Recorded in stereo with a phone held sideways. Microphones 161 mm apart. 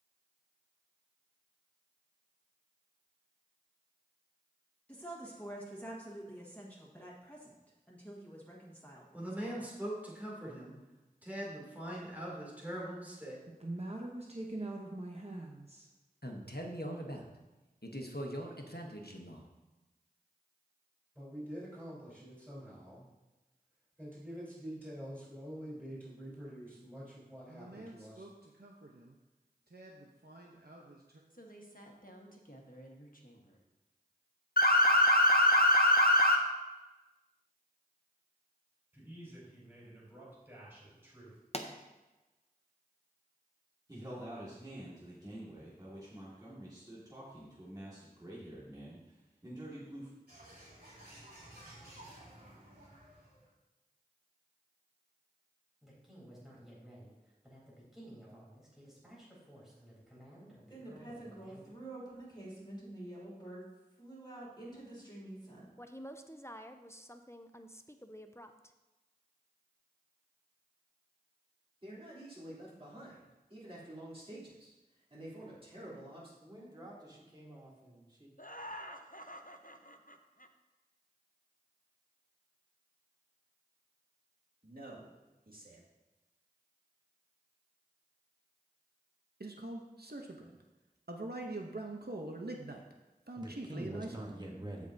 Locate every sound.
4.9 s a woman speaking: 10° left (ahead or behind), 1.4 m
9.1 s a man speaking: 10° right (ahead or behind), 2.5 m
13.5 s a woman speaking: 40° right (ahead or behind), 0.8 m
16.2 s a man speaking: 80° left, 1.1 m
21.1 s a man speaking: 15° right (ahead or behind), 3.5 m
27.5 s a man speaking: 80° right, 0.8 m
31.3 s a woman speaking: 60° left (ahead or behind), 1.3 m
34.6 s an alarm: 70° left (ahead or behind), 0.8 m
38.9 s a man speaking: 10° right (ahead or behind), 4.5 m
41.5 s a pop: 40° left (ahead or behind), 0.6 m
43.9 s a man speaking: 25° right (ahead or behind), 1.9 m
50.3 s a bird: 85° right, 3.5 m
55.8 s a man speaking: centre (ahead or behind), 3.5 m
60.7 s a woman speaking: 30° left (ahead or behind), 3.5 m
65.8 s a woman speaking: 15° left (ahead or behind), 0.5 m
71.8 s a man speaking: 40° right (ahead or behind), 3 m
76.4 s a man speaking: 25° right (ahead or behind), 2 m
78.4 s laughter: 60° left (ahead or behind), 0.7 m
84.6 s a man speaking: 65° right (ahead or behind), 1.8 m
89.4 s a man speaking: 80° right, 0.7 m
93.4 s a man speaking: 30° right (ahead or behind), 1.0 m